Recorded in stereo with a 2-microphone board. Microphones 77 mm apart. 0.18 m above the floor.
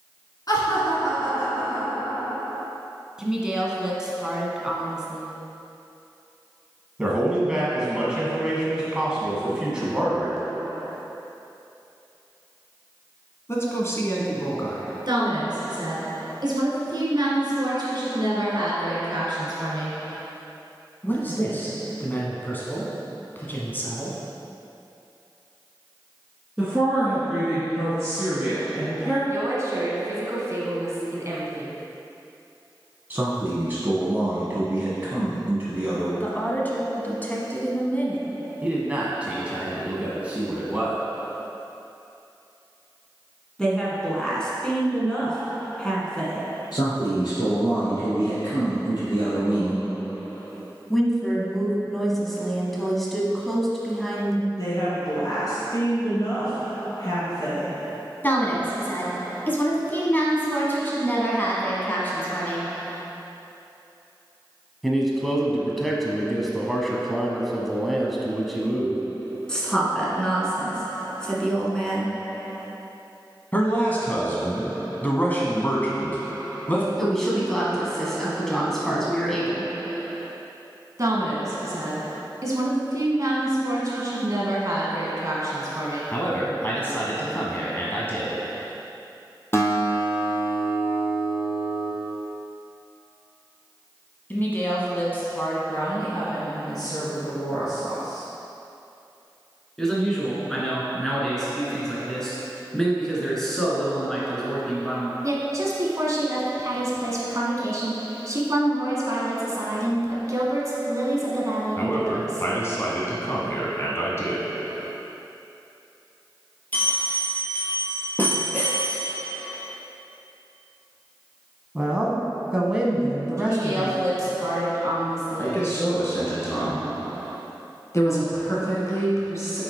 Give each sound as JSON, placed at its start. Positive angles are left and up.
{"t": 0.5, "sound": "laughter", "side_deg": 50, "distance_m": 1.9}
{"t": 3.2, "sound": "a woman speaking", "side_deg": -10, "distance_m": 1.3}
{"t": 7.0, "sound": "a man speaking", "side_deg": -10, "distance_m": 1.7}
{"t": 13.5, "sound": "a man speaking", "side_deg": 35, "distance_m": 1.4}
{"t": 15.1, "sound": "a woman speaking", "side_deg": -60, "distance_m": 2.0}
{"t": 21.0, "sound": "a man speaking", "side_deg": 25, "distance_m": 1.5}
{"t": 26.6, "sound": "a woman speaking", "side_deg": 0, "distance_m": 1.9}
{"t": 29.3, "sound": "a woman speaking", "side_deg": -35, "distance_m": 1.4}
{"t": 33.1, "sound": "a man speaking", "side_deg": -25, "distance_m": 1.3}
{"t": 36.2, "sound": "a woman speaking", "side_deg": 20, "distance_m": 1.1}
{"t": 38.6, "sound": "a man speaking", "side_deg": -15, "distance_m": 1.7}
{"t": 43.6, "sound": "a woman speaking", "side_deg": 10, "distance_m": 1.6}
{"t": 46.7, "sound": "a man speaking", "side_deg": 50, "distance_m": 2.5}
{"t": 50.9, "sound": "a woman speaking", "side_deg": 0, "distance_m": 1.2}
{"t": 54.6, "sound": "a woman speaking", "side_deg": 45, "distance_m": 2.5}
{"t": 58.2, "sound": "a woman speaking", "side_deg": 25, "distance_m": 1.4}
{"t": 64.8, "sound": "a man speaking", "side_deg": 0, "distance_m": 1.0}
{"t": 69.5, "sound": "a woman speaking", "side_deg": 10, "distance_m": 1.7}
{"t": 73.5, "sound": "a man speaking", "side_deg": 20, "distance_m": 1.2}
{"t": 77.0, "sound": "a woman speaking", "side_deg": 5, "distance_m": 1.7}
{"t": 81.0, "sound": "a woman speaking", "side_deg": -40, "distance_m": 1.5}
{"t": 86.1, "sound": "a man speaking", "side_deg": 25, "distance_m": 1.2}
{"t": 89.5, "sound": "a guitar", "side_deg": 30, "distance_m": 1.5}
{"t": 94.3, "sound": "a woman speaking", "side_deg": 25, "distance_m": 1.1}
{"t": 95.7, "sound": "a woman speaking", "side_deg": 50, "distance_m": 2.0}
{"t": 99.8, "sound": "a man speaking", "side_deg": 5, "distance_m": 2.0}
{"t": 105.2, "sound": "a woman speaking", "side_deg": -40, "distance_m": 1.4}
{"t": 111.8, "sound": "a man speaking", "side_deg": 35, "distance_m": 1.5}
{"t": 116.7, "sound": "a bell", "side_deg": 20, "distance_m": 2.5}
{"t": 121.8, "sound": "a woman speaking", "side_deg": -10, "distance_m": 1.1}
{"t": 123.4, "sound": "a woman speaking", "side_deg": -40, "distance_m": 2.0}
{"t": 125.4, "sound": "a man speaking", "side_deg": 30, "distance_m": 2.5}
{"t": 127.9, "sound": "a woman speaking", "side_deg": 40, "distance_m": 2.0}